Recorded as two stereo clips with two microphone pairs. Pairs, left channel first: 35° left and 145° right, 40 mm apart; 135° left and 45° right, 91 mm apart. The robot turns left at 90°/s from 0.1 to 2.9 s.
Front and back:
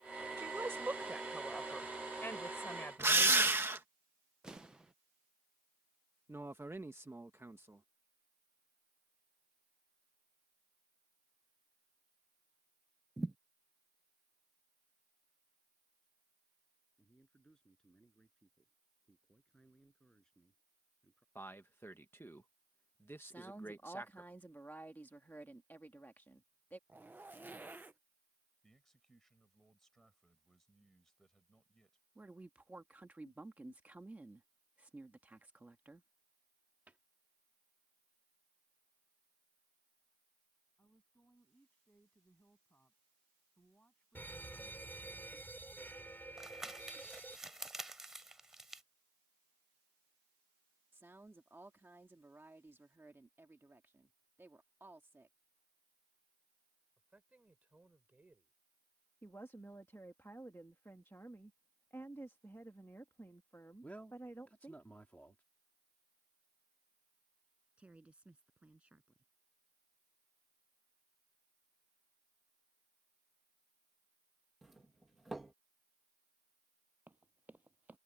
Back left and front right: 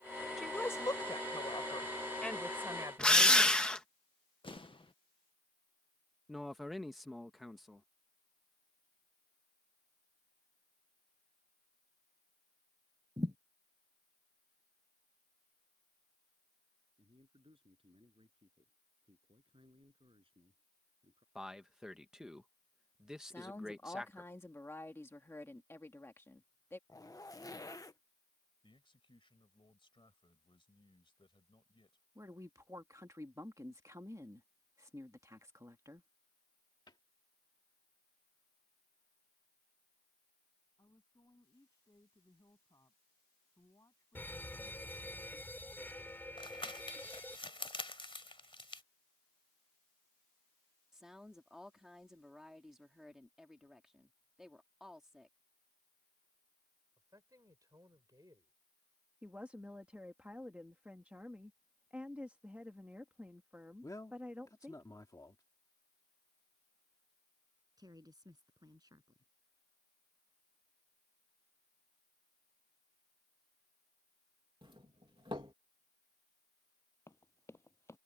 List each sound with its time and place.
0.4 s a woman speaking: 135° right; by 3.6 s straight ahead
3.0 s a drill: 145° right
4.4 s an explosion: 145° left
6.3 s a man speaking: 135° right
13.2 s a thud: 65° right
17.0 s a man speaking: 40° right
21.4 s a man speaking: 40° left
23.2 s a woman speaking: 75° left
26.9 s a zipper: 175° right
28.6 s a man speaking: 115° left
32.1 s a woman speaking: 100° right
36.9 s a cupboard door: 170° left
40.8 s a woman speaking: 90° left
44.1 s a fire alarm: 70° left
46.4 s crumpling: 135° left
50.9 s a woman speaking: 130° right
57.0 s a man speaking: 95° right
59.2 s a woman speaking: 30° left
63.8 s a man speaking: 85° left
67.8 s a woman speaking: 90° right
74.6 s a doorbell: 60° right
77.1 s running footsteps: 175° right